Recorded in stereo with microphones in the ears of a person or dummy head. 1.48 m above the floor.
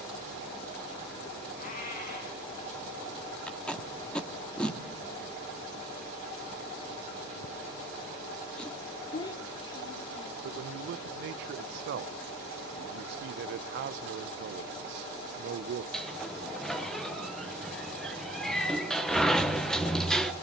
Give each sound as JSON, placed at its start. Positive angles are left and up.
{"t": 1.6, "sound": "a cat meowing", "side_deg": 45, "distance_m": 4.5}
{"t": 3.5, "sound": "tape being pulled", "side_deg": 5, "distance_m": 1.5}
{"t": 9.1, "sound": "a child speaking", "side_deg": 20, "distance_m": 1.3}
{"t": 10.4, "sound": "a man speaking", "side_deg": -55, "distance_m": 0.6}
{"t": 15.9, "sound": "a sliding door", "side_deg": 5, "distance_m": 1.1}